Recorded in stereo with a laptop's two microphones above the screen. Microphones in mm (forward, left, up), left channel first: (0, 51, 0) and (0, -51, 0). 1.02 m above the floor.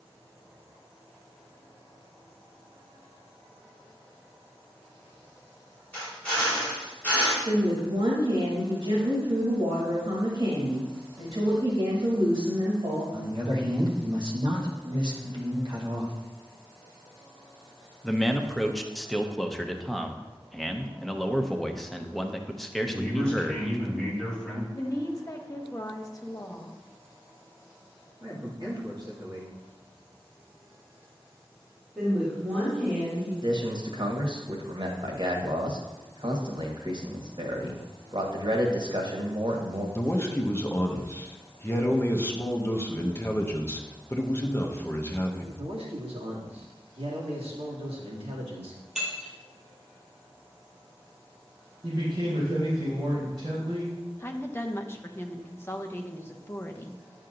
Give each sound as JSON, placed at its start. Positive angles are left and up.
{"t": 5.9, "sound": "a drill", "side_deg": 15, "distance_m": 3.5}
{"t": 7.5, "sound": "a woman speaking", "side_deg": -70, "distance_m": 2.0}
{"t": 13.1, "sound": "a man speaking", "side_deg": -50, "distance_m": 1.2}
{"t": 18.0, "sound": "a man speaking", "side_deg": 0, "distance_m": 0.8}
{"t": 22.9, "sound": "a man speaking", "side_deg": 10, "distance_m": 1.6}
{"t": 24.8, "sound": "a woman speaking", "side_deg": 35, "distance_m": 1.0}
{"t": 28.2, "sound": "a man speaking", "side_deg": -45, "distance_m": 1.9}
{"t": 31.9, "sound": "a woman speaking", "side_deg": 0, "distance_m": 2.5}
{"t": 33.4, "sound": "a man speaking", "side_deg": -50, "distance_m": 1.4}
{"t": 40.0, "sound": "a man speaking", "side_deg": 25, "distance_m": 0.8}
{"t": 45.6, "sound": "a man speaking", "side_deg": -80, "distance_m": 1.8}
{"t": 49.0, "sound": "breaking glass", "side_deg": -5, "distance_m": 2.0}
{"t": 51.8, "sound": "a man speaking", "side_deg": -35, "distance_m": 3.5}
{"t": 54.2, "sound": "a woman speaking", "side_deg": 25, "distance_m": 0.5}